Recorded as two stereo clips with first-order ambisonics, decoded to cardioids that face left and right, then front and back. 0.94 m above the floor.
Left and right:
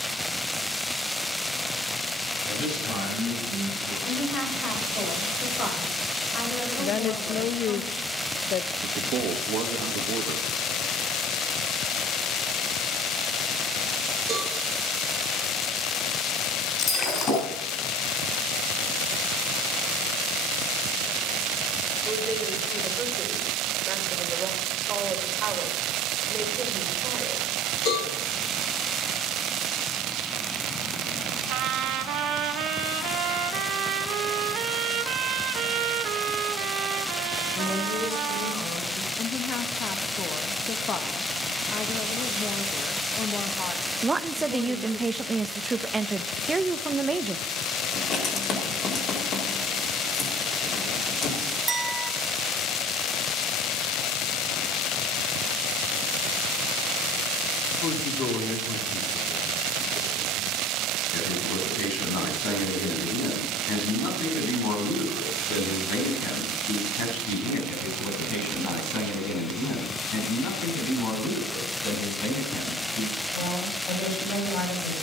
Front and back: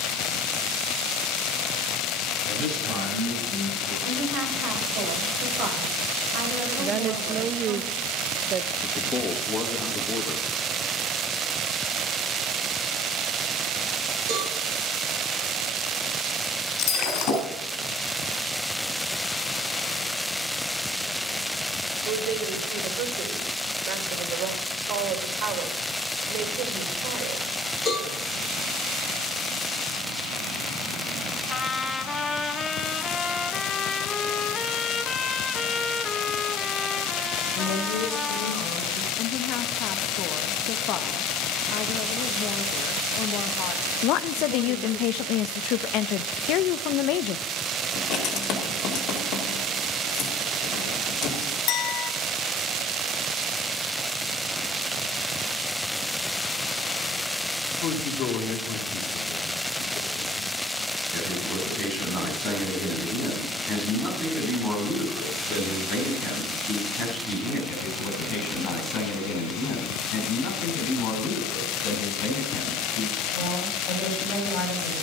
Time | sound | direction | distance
2.5 | a man speaking | 130° left | 7.5 m
4.0 | a woman speaking | 155° left | 5 m
6.8 | a woman speaking | 130° left | 0.5 m
8.8 | a man speaking | 65° right | 1.4 m
14.3 | a cowbell | straight behind | 3 m
16.8 | breaking glass | 35° left | 5 m
22.1 | a woman speaking | 165° right | 3 m
27.9 | a cowbell | 90° left | 8 m
31.5 | a trumpet | 75° right | 1.0 m
37.5 | a woman speaking | 40° left | 2.5 m
39.2 | a woman speaking | 30° left | 1.2 m
44.0 | a woman speaking | 15° right | 0.5 m
48.0 | writing | 40° left | 3 m
51.7 | a clink | 15° right | 0.7 m
57.7 | a man speaking | 35° left | 2.5 m
61.1 | a man speaking | 100° left | 6 m
67.7 | a man speaking | 35° left | 5 m
73.3 | a woman speaking | 45° left | 6 m